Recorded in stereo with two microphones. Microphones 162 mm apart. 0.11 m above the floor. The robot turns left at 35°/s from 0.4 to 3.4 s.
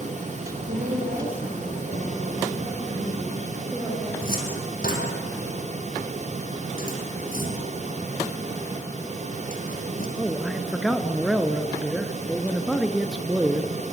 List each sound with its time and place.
0.7 s a woman speaking: 75° right, 6 m; by 4.1 s 170° right, 6 m
4.2 s a cupboard door: 65° left (ahead or behind), 4 m
10.2 s a man speaking: 5° right (ahead or behind), 1.3 m